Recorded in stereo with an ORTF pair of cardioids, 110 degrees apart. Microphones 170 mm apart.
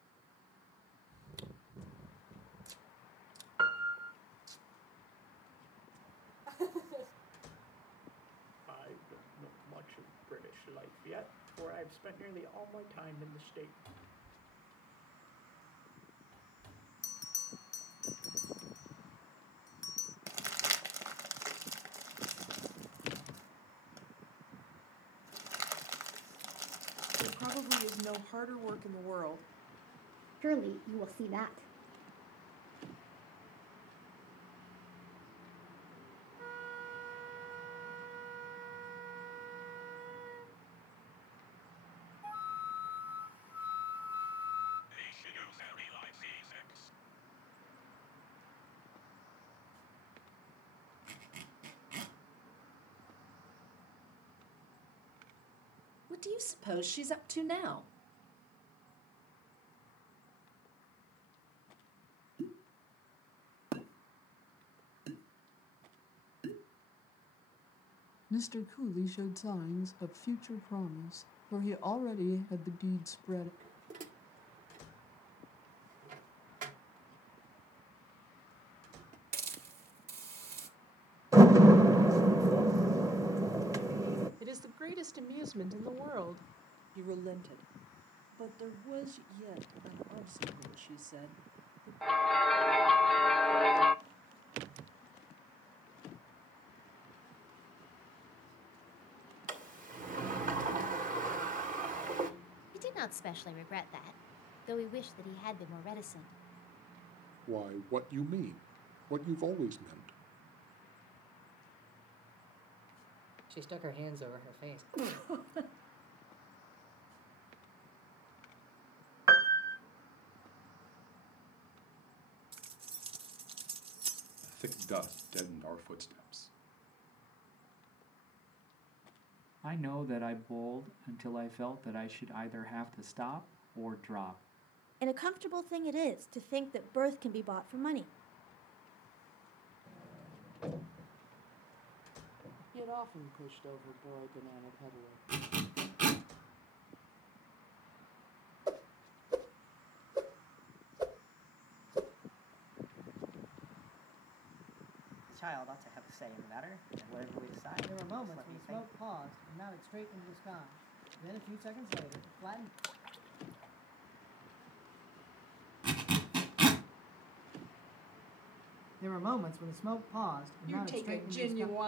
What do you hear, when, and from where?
1.1 s chewing: 20° right, 0.8 m
3.6 s a piano: 30° right, 0.9 m
6.5 s laughter: 20° right, 0.7 m
8.7 s a man speaking: 55° right, 1.7 m
13.8 s a cupboard door: 65° right, 2 m
17.0 s a bell: 20° left, 0.6 m
20.3 s crumpling: 20° right, 0.9 m
27.2 s a woman speaking: 60° right, 0.9 m
30.4 s a woman speaking: 60° right, 0.7 m
36.4 s a flute: 50° right, 1.2 m
42.2 s a flute: 10° right, 0.9 m
44.9 s whispering: 70° left, 0.5 m
51.0 s a zipper: 55° right, 0.8 m
56.1 s a woman speaking: 55° right, 1.0 m
62.4 s a pop: 70° right, 1.3 m
68.3 s a woman speaking: 20° left, 0.6 m
73.6 s dishes clattering: 50° right, 1.1 m
79.3 s a hiss: 65° right, 1.6 m
81.3 s a door slam: 20° right, 0.8 m
84.4 s a woman speaking: 25° right, 0.7 m
87.0 s a woman speaking: 50° right, 0.7 m
92.0 s a bell: straight ahead, 0.5 m
99.5 s a sliding door: 55° right, 1.7 m
102.7 s a woman speaking: 65° left, 0.6 m
107.5 s a man speaking: 50° right, 0.6 m
113.5 s a man speaking: 30° right, 1.0 m
114.9 s a giggle: 60° right, 0.9 m
119.3 s a piano: 15° right, 0.8 m
122.5 s keys jangling: 35° right, 0.7 m
124.4 s a man speaking: 65° right, 1.1 m
129.6 s a man speaking: 20° right, 1.2 m
135.0 s a woman speaking: 55° right, 0.5 m
139.9 s a sliding door: 5° right, 0.6 m
142.7 s a woman speaking: 35° right, 0.7 m
145.3 s a zipper: 50° right, 1.5 m
148.7 s a whoosh: 25° right, 0.8 m
155.3 s a man speaking: 20° right, 1.1 m
157.9 s a man speaking: 20° right, 1.1 m
162.8 s a splash: 5° right, 0.5 m
165.8 s a zipper: 30° right, 1.5 m
169.0 s a man speaking: 15° right, 1.1 m
170.7 s a woman speaking: 60° right, 2.0 m